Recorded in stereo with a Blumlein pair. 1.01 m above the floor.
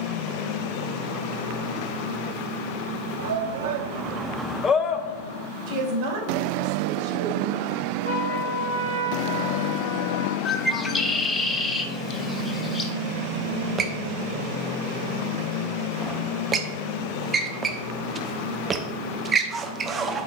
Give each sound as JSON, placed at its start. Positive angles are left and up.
{"t": 3.2, "sound": "a shout", "azimuth_deg": -65, "distance_m": 1.1}
{"t": 5.7, "sound": "a woman speaking", "azimuth_deg": -50, "distance_m": 3.5}
{"t": 8.1, "sound": "a trumpet", "azimuth_deg": 60, "distance_m": 3.5}
{"t": 10.4, "sound": "a bird", "azimuth_deg": 15, "distance_m": 1.0}
{"t": 13.8, "sound": "a squeak", "azimuth_deg": -20, "distance_m": 0.8}